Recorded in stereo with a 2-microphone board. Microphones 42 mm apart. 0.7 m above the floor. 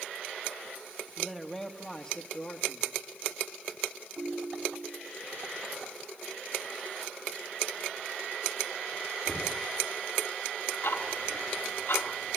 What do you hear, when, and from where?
1.2 s a man speaking: centre (ahead or behind), 1.6 m; by 3.0 s 45° left (ahead or behind), 1.6 m
4.2 s a ringtone: 50° right (ahead or behind), 0.9 m
9.3 s knocking: 65° left (ahead or behind), 7.5 m
10.8 s ticking: 70° left (ahead or behind), 2.5 m